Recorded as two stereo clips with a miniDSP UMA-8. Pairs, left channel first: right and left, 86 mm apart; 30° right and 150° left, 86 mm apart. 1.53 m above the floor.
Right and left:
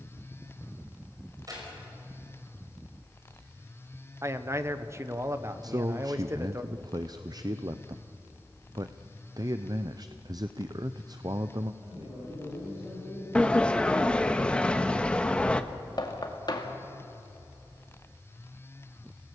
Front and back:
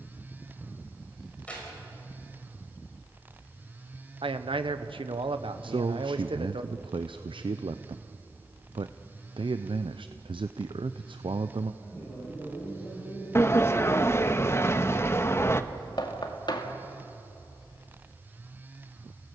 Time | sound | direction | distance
1.5 | keys jangling | 45° left | 5.5 m
4.2 | a man speaking | 150° left | 1.1 m
5.6 | a man speaking | 135° left | 0.5 m
11.8 | a man speaking | 35° left | 8.5 m
13.3 | a sliding door | 20° right | 0.8 m
16.0 | knocking | 55° right | 1.8 m